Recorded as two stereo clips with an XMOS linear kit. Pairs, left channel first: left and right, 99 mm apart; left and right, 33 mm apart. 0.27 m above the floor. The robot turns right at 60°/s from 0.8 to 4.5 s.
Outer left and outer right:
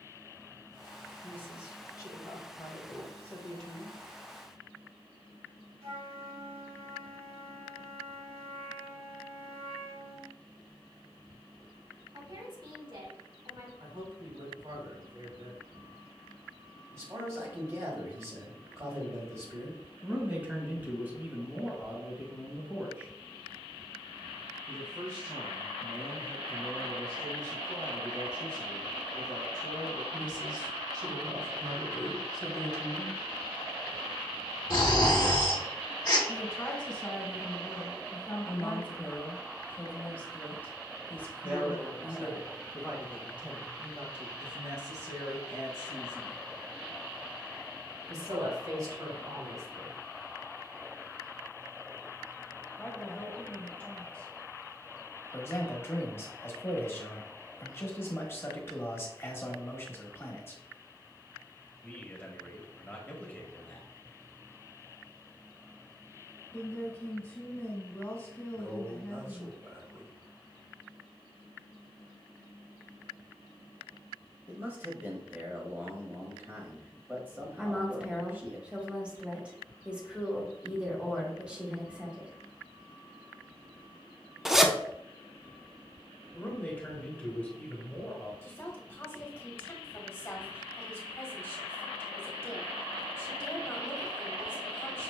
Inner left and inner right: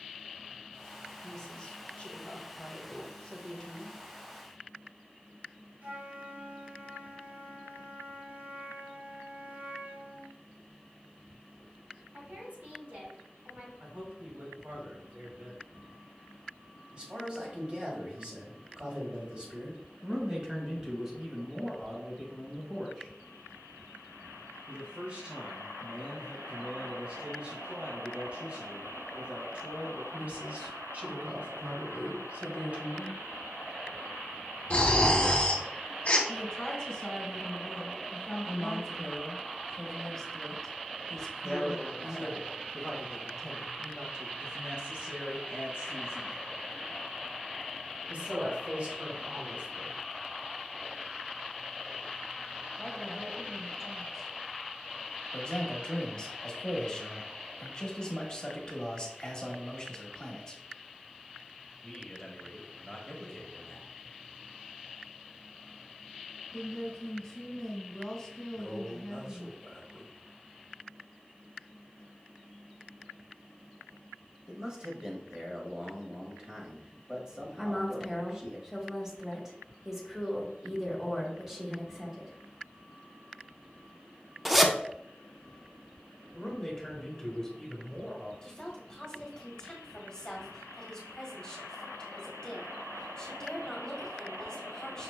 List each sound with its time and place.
1.2 s a woman speaking: 30° left, 1.1 m; by 4.0 s 165° right, 1.1 m
5.8 s a flute: 90° right, 1.4 m
12.1 s a woman speaking: 55° right (ahead or behind), 2.0 m
13.8 s a man speaking: 55° right (ahead or behind), 2.0 m
16.9 s a man speaking: 30° right (ahead or behind), 1.9 m
20.0 s a man speaking: 20° right (ahead or behind), 1.7 m
24.7 s a man speaking: 45° right (ahead or behind), 2 m
30.1 s a woman speaking: 50° right (ahead or behind), 1.7 m
34.7 s snoring: 45° left (ahead or behind), 1.0 m
36.3 s a woman speaking: 15° left (ahead or behind), 1.5 m
38.4 s a woman speaking: 20° left (ahead or behind), 0.9 m
41.4 s a man speaking: 15° right (ahead or behind), 1.1 m
44.4 s a woman speaking: 35° right (ahead or behind), 1.8 m
48.1 s a woman speaking: 40° right (ahead or behind), 1.7 m
52.8 s a woman speaking: 15° left (ahead or behind), 0.9 m
55.3 s a man speaking: 25° left (ahead or behind), 1.0 m
61.8 s a man speaking: 15° left (ahead or behind), 0.9 m
66.5 s a woman speaking: 25° left (ahead or behind), 1.5 m
68.5 s a man speaking: 25° right (ahead or behind), 1.0 m
74.5 s a man speaking: 20° right (ahead or behind), 1.0 m
77.6 s a woman speaking: 10° right (ahead or behind), 1.1 m
84.5 s a zipper: 5° right (ahead or behind), 0.5 m
86.3 s a man speaking: 15° left (ahead or behind), 1.4 m
88.4 s a woman speaking: 25° left (ahead or behind), 1.5 m